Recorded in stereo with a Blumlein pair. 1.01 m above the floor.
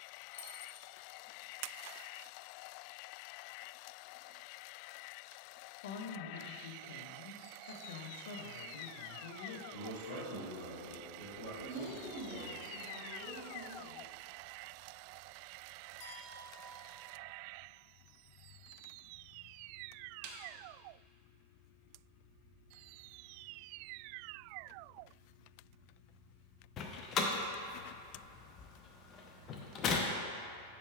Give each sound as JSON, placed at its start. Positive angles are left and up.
{"t": 0.3, "sound": "a dropped coin", "azimuth_deg": 55, "distance_m": 0.8}
{"t": 5.8, "sound": "a woman speaking", "azimuth_deg": 60, "distance_m": 0.8}
{"t": 9.7, "sound": "a man speaking", "azimuth_deg": 55, "distance_m": 2.0}
{"t": 11.6, "sound": "a woman speaking", "azimuth_deg": -30, "distance_m": 2.0}
{"t": 16.0, "sound": "a clink", "azimuth_deg": 35, "distance_m": 1.7}
{"t": 20.2, "sound": "a snare drum", "azimuth_deg": -45, "distance_m": 0.7}
{"t": 26.8, "sound": "a door slam", "azimuth_deg": 30, "distance_m": 0.7}